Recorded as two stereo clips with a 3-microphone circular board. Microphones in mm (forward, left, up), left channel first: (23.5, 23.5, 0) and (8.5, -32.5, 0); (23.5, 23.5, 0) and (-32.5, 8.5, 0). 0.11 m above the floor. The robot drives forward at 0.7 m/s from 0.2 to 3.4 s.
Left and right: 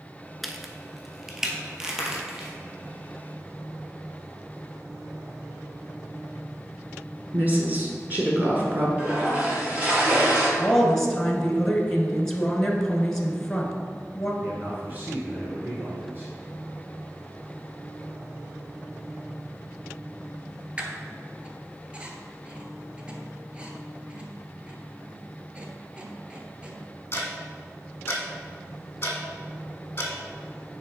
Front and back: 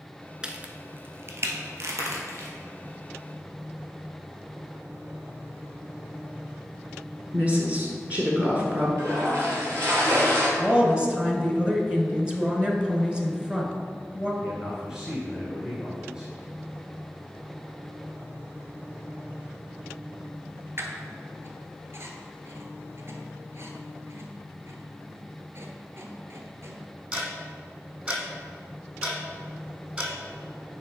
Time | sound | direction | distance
0.4 | a crack | 165° left | 0.6 m
7.3 | a woman speaking | 125° right | 1.4 m
9.0 | a toilet flushing | 170° right | 2.5 m
10.6 | a woman speaking | 150° left | 1.1 m
14.4 | a man speaking | 95° right | 1.8 m
20.8 | a squeak | 170° right | 1.0 m
27.1 | ticking | 130° left | 1.3 m